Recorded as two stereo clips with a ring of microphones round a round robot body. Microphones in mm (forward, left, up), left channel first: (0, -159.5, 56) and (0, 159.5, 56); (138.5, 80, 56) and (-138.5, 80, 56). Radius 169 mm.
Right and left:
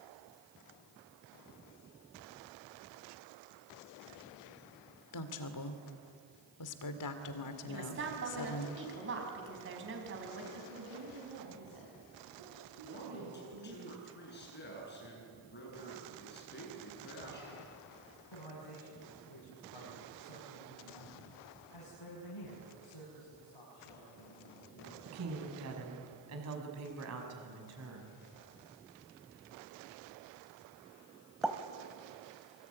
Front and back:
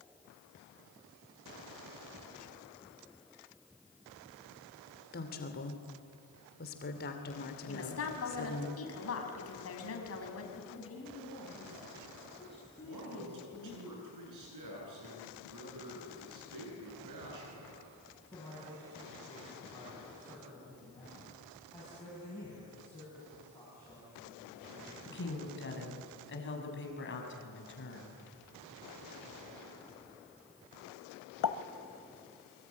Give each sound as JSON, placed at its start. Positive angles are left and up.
{"t": 5.1, "sound": "a woman speaking", "azimuth_deg": -60, "distance_m": 2.5}
{"t": 7.7, "sound": "a woman speaking", "azimuth_deg": 35, "distance_m": 5.5}
{"t": 10.5, "sound": "a woman speaking", "azimuth_deg": 70, "distance_m": 6.0}
{"t": 12.8, "sound": "a man speaking", "azimuth_deg": -150, "distance_m": 9.5}
{"t": 18.3, "sound": "a man speaking", "azimuth_deg": -85, "distance_m": 7.5}
{"t": 25.1, "sound": "a woman speaking", "azimuth_deg": 45, "distance_m": 6.0}
{"t": 31.4, "sound": "a pop", "azimuth_deg": 0, "distance_m": 1.5}